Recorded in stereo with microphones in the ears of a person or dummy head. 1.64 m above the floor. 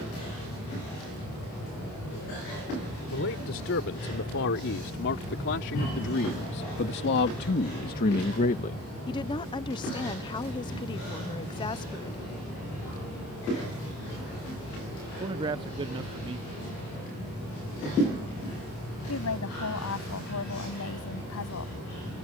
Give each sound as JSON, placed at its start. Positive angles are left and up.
{"t": 3.1, "sound": "a man speaking", "side_deg": 70}
{"t": 9.1, "sound": "a woman speaking", "side_deg": 25}
{"t": 15.2, "sound": "a man speaking", "side_deg": -25}
{"t": 19.1, "sound": "a woman speaking", "side_deg": 80}